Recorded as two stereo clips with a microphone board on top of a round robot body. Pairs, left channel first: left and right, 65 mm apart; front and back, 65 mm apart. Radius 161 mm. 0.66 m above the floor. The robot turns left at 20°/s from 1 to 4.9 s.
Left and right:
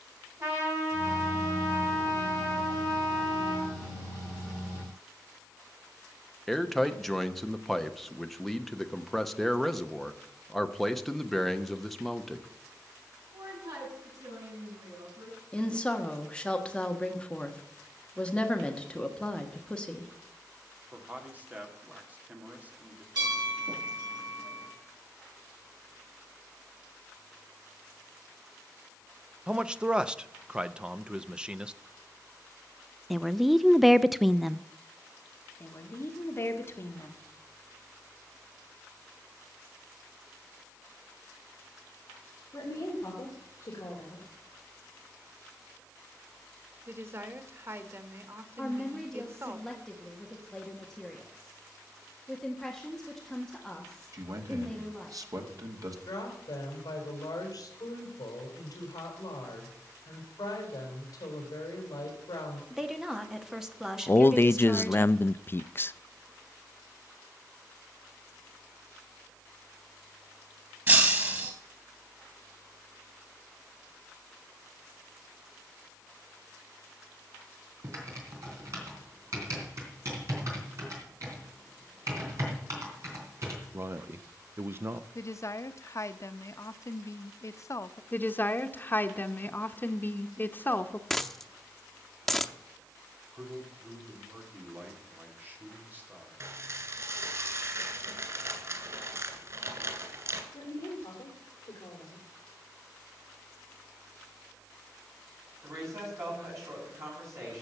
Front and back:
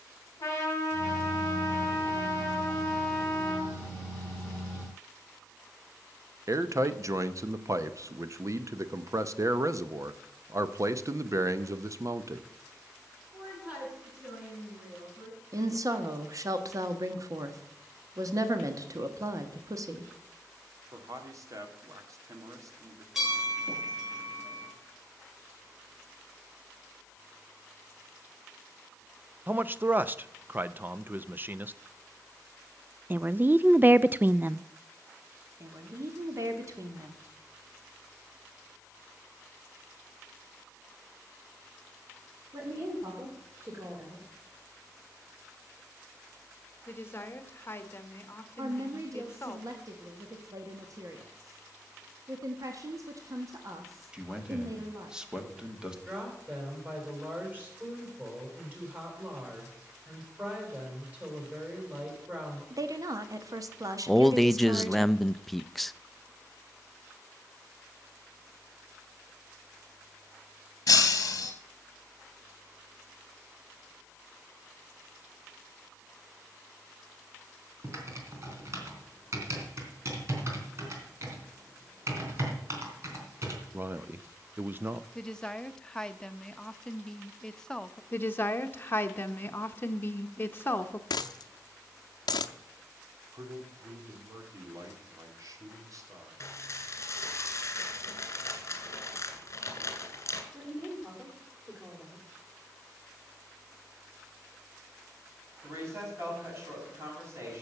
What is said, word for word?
Airtight joints in the pipes which lead to the compressed air reservoir are placed in the bearings of this mountain. In sorrow shalt thou bring forth was never meant to apply to pussy. For haughty step wax timorous and defiant. How much thrust? Cried Tom to his machinist. They were leading the bear between them. They were leading the bear between them. Let me in, Papa, to go out. The desire to hide them may often Our memory deals selectively with its later materials, with impressions which come to us she went in, in later life. Swept and dusted. Drop them by the large spoonful into hot lard, and fry them till a very light brown. They do not, at first blush, Old age's lambent peaks. It was not. The desire to hide them may often be itself. The desire to hide them may often be itself. Hurtled through the murky light like shooting stars. Let me in, Papa, to call them. The recess bell cut short the conversation.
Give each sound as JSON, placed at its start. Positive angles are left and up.
{"t": 0.4, "sound": "a trumpet", "azimuth_deg": -30, "distance_m": 6.0}
{"t": 6.5, "sound": "a man speaking", "azimuth_deg": 175, "distance_m": 0.9}
{"t": 13.3, "sound": "a woman speaking", "azimuth_deg": -105, "distance_m": 8.5}
{"t": 15.5, "sound": "a woman speaking", "azimuth_deg": 160, "distance_m": 1.4}
{"t": 20.9, "sound": "a man speaking", "azimuth_deg": -155, "distance_m": 2.5}
{"t": 23.1, "sound": "a bell", "azimuth_deg": -95, "distance_m": 7.5}
{"t": 29.5, "sound": "a man speaking", "azimuth_deg": -155, "distance_m": 0.7}
{"t": 33.1, "sound": "a woman speaking", "azimuth_deg": 180, "distance_m": 0.5}
{"t": 35.6, "sound": "a woman speaking", "azimuth_deg": 140, "distance_m": 1.8}
{"t": 42.5, "sound": "a woman speaking", "azimuth_deg": 135, "distance_m": 2.5}
{"t": 46.9, "sound": "a woman speaking", "azimuth_deg": -45, "distance_m": 1.5}
{"t": 48.6, "sound": "a woman speaking", "azimuth_deg": 170, "distance_m": 1.6}
{"t": 54.1, "sound": "a man speaking", "azimuth_deg": -105, "distance_m": 2.0}
{"t": 56.0, "sound": "a woman speaking", "azimuth_deg": 115, "distance_m": 4.5}
{"t": 62.7, "sound": "a woman speaking", "azimuth_deg": -175, "distance_m": 1.5}
{"t": 64.1, "sound": "a man speaking", "azimuth_deg": 85, "distance_m": 0.6}
{"t": 70.9, "sound": "breaking glass", "azimuth_deg": -35, "distance_m": 1.5}
{"t": 77.8, "sound": "typing on a keyboard", "azimuth_deg": -140, "distance_m": 3.0}
{"t": 83.7, "sound": "a man speaking", "azimuth_deg": -130, "distance_m": 0.7}
{"t": 85.2, "sound": "a woman speaking", "azimuth_deg": 75, "distance_m": 0.9}
{"t": 88.1, "sound": "a woman speaking", "azimuth_deg": 45, "distance_m": 1.0}
{"t": 91.1, "sound": "a dropped coin", "azimuth_deg": 0, "distance_m": 0.6}
{"t": 93.3, "sound": "a man speaking", "azimuth_deg": -155, "distance_m": 3.0}
{"t": 96.4, "sound": "dishes clattering", "azimuth_deg": -45, "distance_m": 2.5}
{"t": 100.5, "sound": "a woman speaking", "azimuth_deg": 115, "distance_m": 3.0}
{"t": 105.6, "sound": "a woman speaking", "azimuth_deg": -130, "distance_m": 6.0}